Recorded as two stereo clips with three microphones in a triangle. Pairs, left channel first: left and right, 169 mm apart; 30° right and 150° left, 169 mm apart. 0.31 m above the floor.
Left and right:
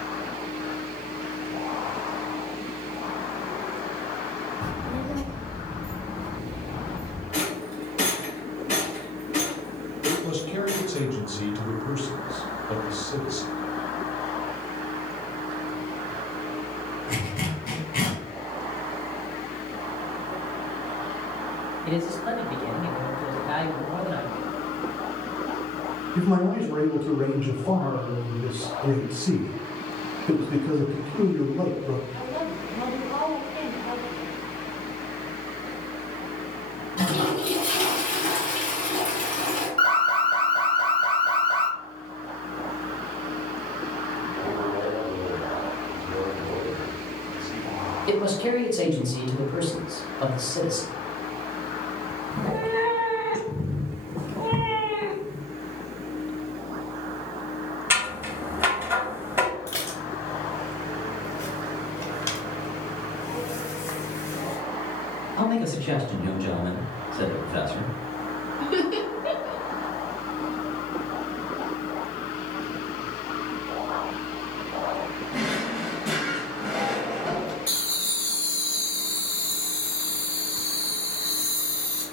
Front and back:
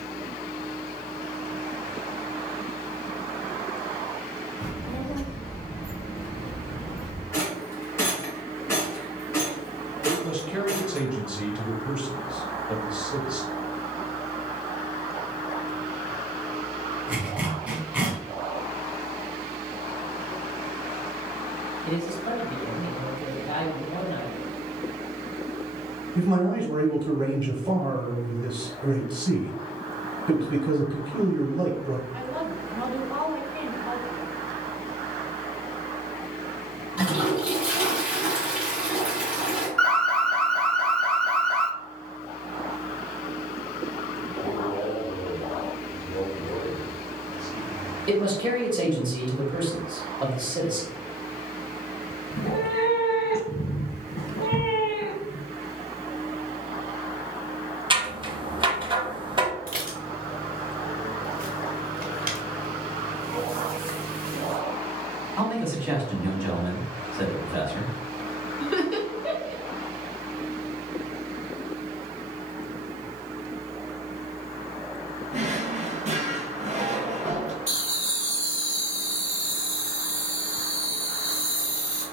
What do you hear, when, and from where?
4.6 s a child speaking: 25° left, 0.7 m; by 7.2 s 30° left, 2.5 m
7.3 s a rattle: 45° left, 2.5 m
10.1 s a man speaking: 70° left, 1.1 m
17.1 s a zipper: 70° left, 1.3 m
21.8 s a man speaking: 5° right, 2 m
26.1 s a man speaking: 165° right, 1.8 m
32.1 s a woman speaking: 80° left, 1.3 m
37.0 s a toilet flushing: 70° left, 1.8 m
39.8 s an alarm: 50° left, 0.8 m
44.3 s a man speaking: 85° left, 2 m
48.1 s a man speaking: 125° left, 1.5 m
52.3 s a cat meowing: 15° right, 0.8 m
57.9 s scissors: 160° right, 0.7 m
59.7 s dishes clattering: 160° left, 1.2 m
65.4 s a man speaking: 75° left, 2.0 m
68.6 s laughter: 70° left, 2 m
75.3 s a drawer: 175° right, 0.6 m
77.7 s laughter: 165° left, 1.4 m